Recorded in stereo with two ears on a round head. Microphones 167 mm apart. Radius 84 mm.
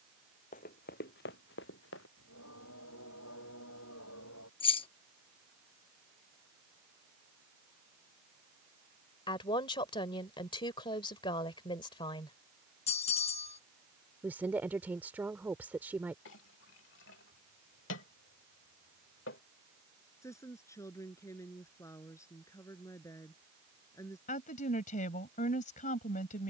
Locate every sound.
0.5 s running footsteps: 40° left (ahead or behind); by 2.1 s 75° left (ahead or behind)
2.2 s singing: 85° left
4.6 s keys jangling: 30° left (ahead or behind)
9.3 s a woman speaking: 25° left (ahead or behind)
12.9 s a bell: 35° left (ahead or behind)
14.2 s a woman speaking: 10° right (ahead or behind)
16.2 s a clink: 70° left (ahead or behind)
20.2 s a woman speaking: 15° left (ahead or behind)
24.3 s a woman speaking: 45° left (ahead or behind)